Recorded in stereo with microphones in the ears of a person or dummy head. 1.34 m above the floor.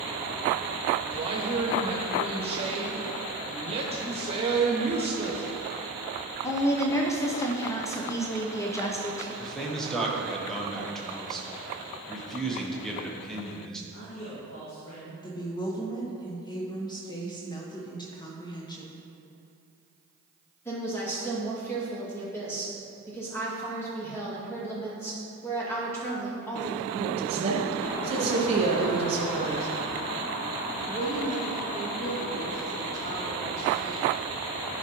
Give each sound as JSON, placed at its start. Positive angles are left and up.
{"t": 1.1, "sound": "a woman speaking", "side_deg": -35, "distance_m": 1.1}
{"t": 6.4, "sound": "a woman speaking", "side_deg": 15, "distance_m": 0.6}
{"t": 9.4, "sound": "a man speaking", "side_deg": 0, "distance_m": 1.0}
{"t": 13.9, "sound": "a man speaking", "side_deg": 75, "distance_m": 1.8}
{"t": 15.2, "sound": "a woman speaking", "side_deg": 25, "distance_m": 1.2}
{"t": 20.6, "sound": "a woman speaking", "side_deg": 15, "distance_m": 2.0}
{"t": 26.9, "sound": "a woman speaking", "side_deg": -30, "distance_m": 1.2}
{"t": 30.8, "sound": "a woman speaking", "side_deg": 35, "distance_m": 2.0}